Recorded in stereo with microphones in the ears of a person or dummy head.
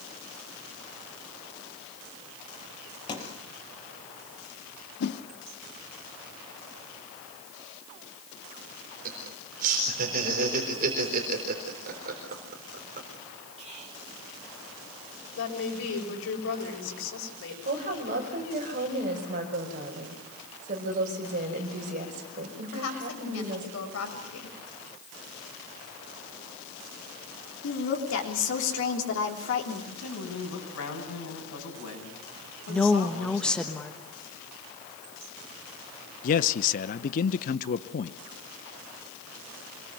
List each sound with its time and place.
3.1 s a thud: 25° left (ahead or behind), 4.5 m
5.0 s a whoosh: 65° left (ahead or behind), 1.5 m
9.1 s laughter: 45° right (ahead or behind), 4 m
13.6 s whispering: 35° right (ahead or behind), 2.5 m
15.3 s a woman speaking: 75° left (ahead or behind), 7 m
17.6 s a woman speaking: 40° right (ahead or behind), 6 m
22.7 s a woman speaking: 90° left, 6 m
27.6 s a woman speaking: 70° left (ahead or behind), 3.5 m
29.9 s a man speaking: 85° left, 7 m
32.7 s a woman speaking: 5° left (ahead or behind), 1.3 m
36.2 s a man speaking: 45° left (ahead or behind), 1.1 m